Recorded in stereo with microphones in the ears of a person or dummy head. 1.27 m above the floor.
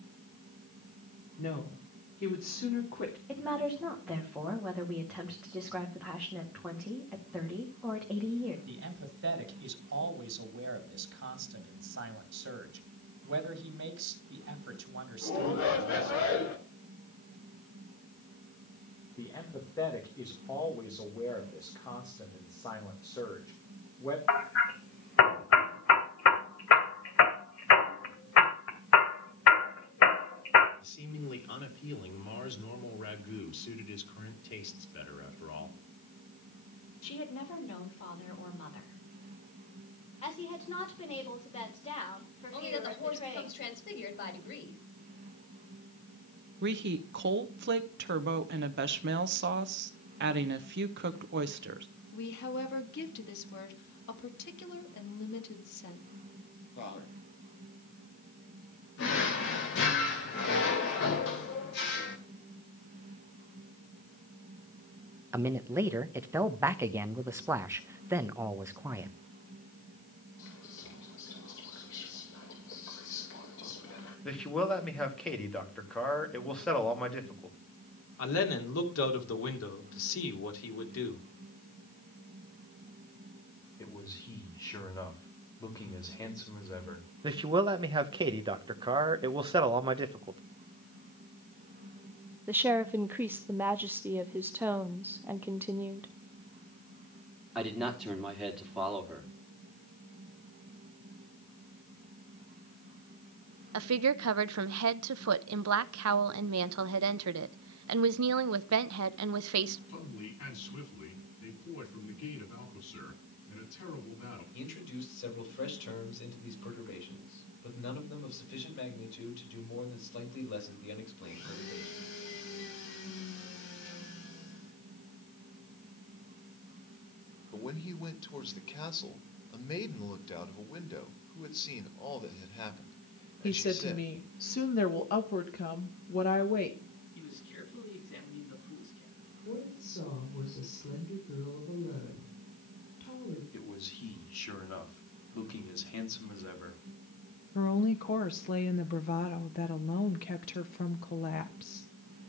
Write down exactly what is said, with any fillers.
No, he would sooner quit. It matters not, therefore, whether we attempt to describe the passion at twenty, at thirty, or at eighty years. The empathetic is always aware of this constant and silent surge, whether he makes the effort to understand it. The empathetic is always aware of this constant and silent surge, whether... Seemingly unappealing Mars normal ragu suited his current tastes better, after all. She had never known father or mother. As he had not been able to bend down, for only that the horse becomes transfigured by degree. Reheat cold flake turbo in a bechamel sauce, adding a few cooked oysters. We, however, give to this word a particular and limited sense. Father. A minute later, it fell back again with a splash. Then all was quiet. If you will let me have Katie, Doctor Carr, it will settle all my difficulties. Alenin looked out of the window to see what he would do. It was he, sure enough, looking as handsome as ever. If you will let me have Katie, Doctor Carr, it will settle all my difficulties. The sheriff increased the majesty of his tones and continued. I did not turn my head to follow her. A figure covered from head to foot in black cowl and mantle had entered it, and was kneeling with bent head and with face... Suddenly and swiftly, they poured from the gate of Alcocer in a terrible battle. He introduced several fresh terms into these perturbations, but none of them of sufficient magnitude to do more than slightly lessen the unexplained perturbation. But when he went towards the castle, a maiden looked out of a window, who had seen all that had happened. He said, said to me, soon there will upward come what I await. He was carefully examining the fool's cabin. What he saw was a slender girl of eleven. Taller. It was he, sure enough, looking as handsome as ever. Her only course lay in the bravado that alone kept her from collapse.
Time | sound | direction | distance
1.4 | a woman speaking | 60° left (ahead or behind) | 3 m
3.3 | a woman speaking | centre (ahead or behind) | 2 m
8.7 | a man speaking | 75° right (ahead or behind) | 2 m
15.2 | a shout | 70° left (ahead or behind) | 8 m
19.2 | a man speaking | 20° left (ahead or behind) | 2 m
24.3 | hammering | 70° left (ahead or behind) | 2.5 m
30.8 | a man speaking | 65° left (ahead or behind) | 3.5 m
37.0 | a woman speaking | 75° left (ahead or behind) | 4 m
40.2 | a woman speaking | 35° left (ahead or behind) | 3 m
42.5 | a woman speaking | 55° left (ahead or behind) | 4 m
46.6 | a woman speaking | 50° right (ahead or behind) | 1.0 m
52.1 | a woman speaking | 55° left (ahead or behind) | 2.5 m
56.8 | a man speaking | 55° left (ahead or behind) | 2.5 m
59.0 | a drawer | 65° left (ahead or behind) | 2 m
65.3 | a man speaking | 10° right (ahead or behind) | 0.9 m
70.4 | whispering | 65° left (ahead or behind) | 2.5 m
74.2 | a man speaking | 10° left (ahead or behind) | 2.5 m
78.2 | a man speaking | 75° left (ahead or behind) | 3 m
83.8 | a man speaking | 25° left (ahead or behind) | 3 m
87.2 | a man speaking | 20° right (ahead or behind) | 1.0 m
92.5 | a woman speaking | 5° right (ahead or behind) | 0.6 m
97.5 | a man speaking | centre (ahead or behind) | 3 m
103.7 | a woman speaking | 80° right | 0.7 m
109.9 | a man speaking | 75° left (ahead or behind) | 9 m
114.5 | a man speaking | 65° left (ahead or behind) | 6 m
121.2 | a blender | 65° left (ahead or behind) | 5 m
127.5 | a man speaking | 20° left (ahead or behind) | 1.6 m
133.4 | a woman speaking | 50° left (ahead or behind) | 1.3 m
137.2 | a man speaking | 60° left (ahead or behind) | 10 m
139.4 | a woman speaking | 50° left (ahead or behind) | 4 m
143.5 | a man speaking | 90° left | 2.5 m
147.6 | a woman speaking | 45° left (ahead or behind) | 0.8 m